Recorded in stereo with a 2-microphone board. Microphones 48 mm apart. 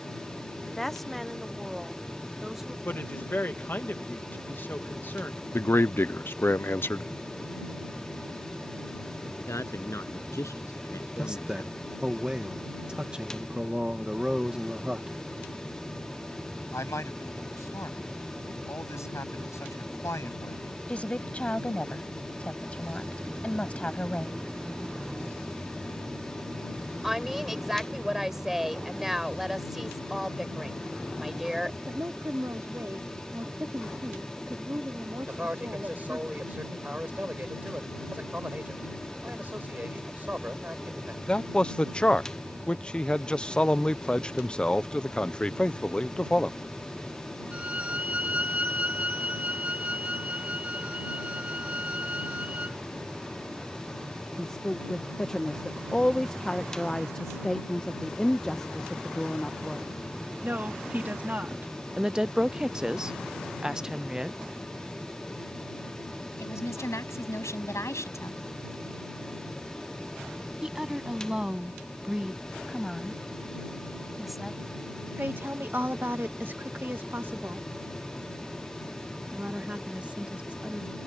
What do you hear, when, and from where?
0.7 s a woman speaking: 10° left (ahead or behind); by 2.8 s 10° right (ahead or behind)
2.9 s a woman speaking: 45° left (ahead or behind)
5.5 s a man speaking: 50° left (ahead or behind)
9.4 s a man speaking: 85° left
11.2 s a man speaking: 20° right (ahead or behind)
16.7 s a man speaking: 90° left
20.9 s a woman speaking: 25° left (ahead or behind)
27.0 s a woman speaking: 5° right (ahead or behind)
31.9 s a woman speaking: 60° right (ahead or behind)
35.3 s a man speaking: 35° right (ahead or behind)
41.3 s a man speaking: 20° left (ahead or behind)
47.5 s a violin: 30° right (ahead or behind)
54.4 s a woman speaking: 15° left (ahead or behind)
60.4 s a woman speaking: 35° right (ahead or behind)
62.0 s a woman speaking: 15° right (ahead or behind)
66.4 s a woman speaking: 85° left
70.6 s a woman speaking: 20° right (ahead or behind)
72.7 s a woman speaking: 5° right (ahead or behind)
75.2 s a woman speaking: 45° right (ahead or behind)
79.3 s a woman speaking: 25° right (ahead or behind)